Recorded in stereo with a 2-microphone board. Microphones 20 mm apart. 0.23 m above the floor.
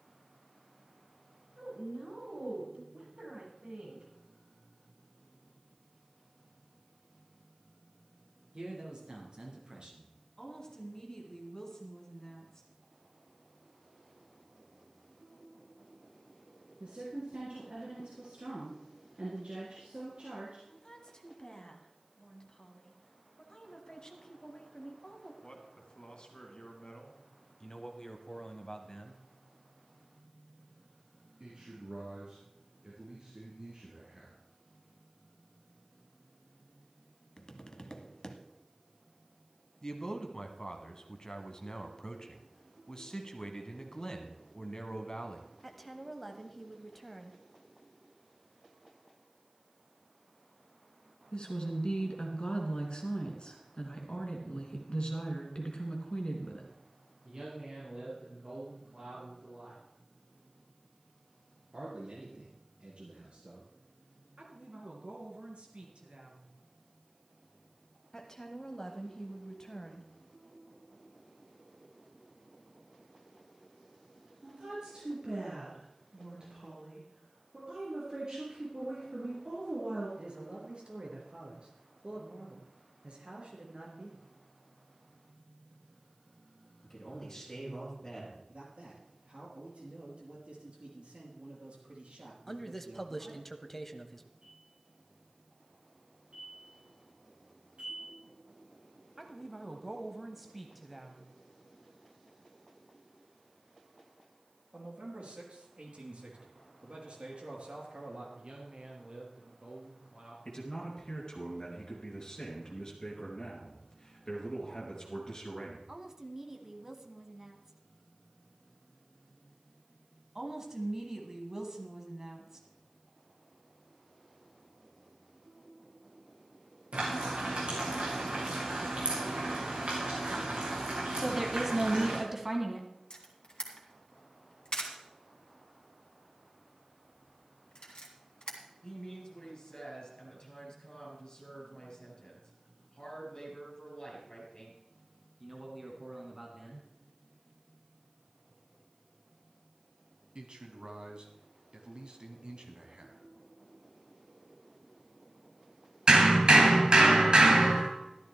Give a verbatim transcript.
No, the weather, I think. Here those downs and depression. Almost immediately, Wilson was announced. The circumstantial evidence was strong, and the judge so charged. That's too bad, warned Polly. For I am afraid she'll keep away from me all the way. What, the philosopher of your metal? You know what we were quarreling about then? It should rise at least an inch and a half. The abode of my fathers, which I was now approaching, was situated in a glen or narrow valley. At ten or eleven he would return. This was indeed a godlike science, and I ardently desired to become acquainted with it. The young man lived in golden cloud of delight. Hardly anything, answered the house dog. I believe I will go over and speak to them. At ten or eleven he would return. Well, that's too bad, warned Polly. For I am afraid she'll keep away from me all the while. It is a lovely story that follows, full of marvel, as how should it not be? We could only stave off battle. Not that. How are we to know to what distance we can send one of those pretty shots? Under this published interpretation of his... I believe I will go over and speak to them. On November sixth, eighteen sixty, the legislature of South Carolina, a young man lived in the golden cloud. It did not appear to him that he could be the same to Miss Baker now. Their little habits were disarrayed. Almost immediately, Wilson was announced. Almost immediately, Wilson was announced. So there is no need of defining it. He means what he says, and the time's come to serve my sentence. Hard labor for life, I think. You know what we were quarreling about then? It should rise at least an inch and a half.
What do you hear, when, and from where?
1.6 s a woman speaking: 80° right, 7 m
8.5 s a man speaking: 45° right (ahead or behind), 4.5 m
10.4 s a woman speaking: 35° left (ahead or behind), 3 m
16.8 s a woman speaking: 70° right (ahead or behind), 3 m
20.7 s a woman speaking: 40° left (ahead or behind), 2.0 m
25.4 s a man speaking: 50° left (ahead or behind), 2.5 m
27.6 s a man speaking: 30° left (ahead or behind), 1.3 m
31.4 s a man speaking: 45° right (ahead or behind), 3.5 m
37.4 s tapping: 40° left (ahead or behind), 1.1 m
39.8 s a man speaking: 35° left (ahead or behind), 1.6 m
45.6 s a woman speaking: 5° left (ahead or behind), 1.2 m
51.3 s a woman speaking: 55° left (ahead or behind), 2.5 m
57.2 s a man speaking: 30° right (ahead or behind), 6 m
61.7 s a man speaking: 70° right (ahead or behind), 3.5 m
64.4 s a woman speaking: 70° right (ahead or behind), 3.5 m
68.1 s a woman speaking: 25° left (ahead or behind), 1.1 m
74.4 s a woman speaking: 40° right (ahead or behind), 4.5 m
80.2 s a man speaking: 60° right (ahead or behind), 4 m
86.8 s a man speaking: 25° left (ahead or behind), 6.5 m
88.5 s a man speaking: 75° right (ahead or behind), 5 m
92.5 s a man speaking: 15° left (ahead or behind), 1.0 m
94.4 s a bell: 65° right (ahead or behind), 7.5 m
99.2 s a woman speaking: 5° right (ahead or behind), 1.0 m
104.7 s a man speaking: 70° right (ahead or behind), 4 m
108.3 s a man speaking: 60° right (ahead or behind), 3.5 m
110.5 s a man speaking: 35° left (ahead or behind), 4 m
115.9 s a woman speaking: 20° right (ahead or behind), 1.5 m
120.3 s a woman speaking: 25° right (ahead or behind), 1.7 m
126.9 s frying: 75° right (ahead or behind), 3.5 m
131.2 s a woman speaking: 15° right (ahead or behind), 1.7 m
133.1 s a camera shutter: 45° left (ahead or behind), 2.5 m
138.8 s a woman speaking: 45° left (ahead or behind), 5 m
145.4 s a man speaking: 5° right (ahead or behind), 1.8 m
150.3 s a man speaking: 50° right (ahead or behind), 1.8 m
156.1 s hammering: 50° right (ahead or behind), 2.5 m